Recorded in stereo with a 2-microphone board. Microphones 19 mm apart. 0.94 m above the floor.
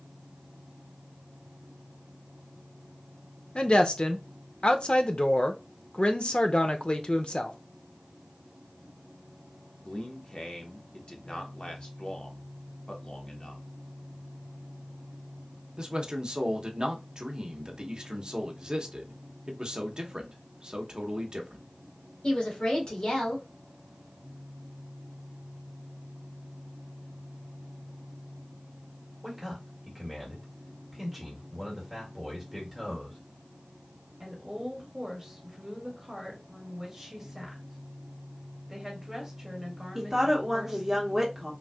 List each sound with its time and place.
3.5 s a woman speaking: 65° left (ahead or behind), 0.5 m
9.8 s a man speaking: 50° left (ahead or behind), 0.8 m
15.8 s a man speaking: 45° right (ahead or behind), 0.6 m
22.2 s a woman speaking: 65° left (ahead or behind), 1.4 m
29.2 s a man speaking: 10° right (ahead or behind), 1.6 m
34.2 s a woman speaking: 25° right (ahead or behind), 1.8 m
40.0 s a woman speaking: 20° right (ahead or behind), 1.0 m